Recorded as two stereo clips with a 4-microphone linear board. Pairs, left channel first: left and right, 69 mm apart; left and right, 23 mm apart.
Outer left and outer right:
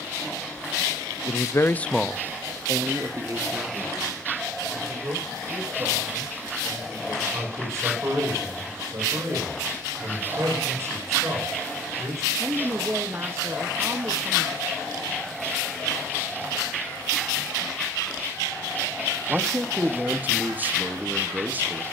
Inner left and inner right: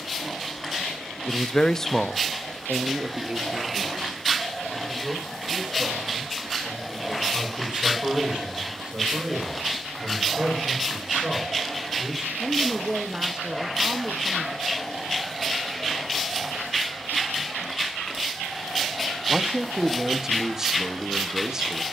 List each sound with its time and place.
1.3 s a man speaking: 60° left (ahead or behind), 0.8 m; by 7.2 s 70° right (ahead or behind), 5 m
7.3 s a man speaking: 50° right (ahead or behind), 7 m
12.4 s a woman speaking: 40° right (ahead or behind), 1.0 m
19.3 s a man speaking: 25° right (ahead or behind), 1.0 m